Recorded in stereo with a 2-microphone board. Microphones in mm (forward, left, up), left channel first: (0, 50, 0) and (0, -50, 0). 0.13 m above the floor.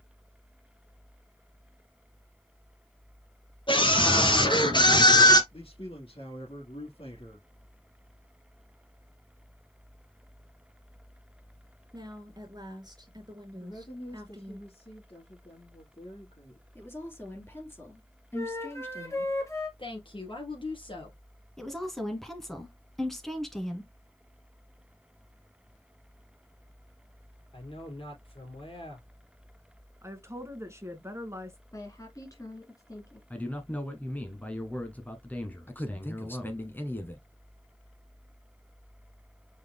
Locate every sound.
3.7 s a scream: 55° left (ahead or behind), 3 m; by 5.4 s 40° left (ahead or behind), 1.5 m
5.5 s a man speaking: 65° left (ahead or behind), 2.5 m
11.9 s a woman speaking: 40° right (ahead or behind), 2 m
13.6 s a woman speaking: 70° left (ahead or behind), 3 m
16.8 s a woman speaking: 25° left (ahead or behind), 2.5 m
18.3 s a flute: 30° left (ahead or behind), 2.5 m
19.8 s a woman speaking: 55° left (ahead or behind), 3 m
21.6 s a woman speaking: 5° left (ahead or behind), 1.3 m
27.5 s a man speaking: 65° left (ahead or behind), 3.5 m
30.0 s a woman speaking: 25° right (ahead or behind), 1.2 m
31.7 s a woman speaking: 35° left (ahead or behind), 1.9 m
33.3 s a man speaking: 15° left (ahead or behind), 1.1 m
35.7 s a man speaking: 20° left (ahead or behind), 1.1 m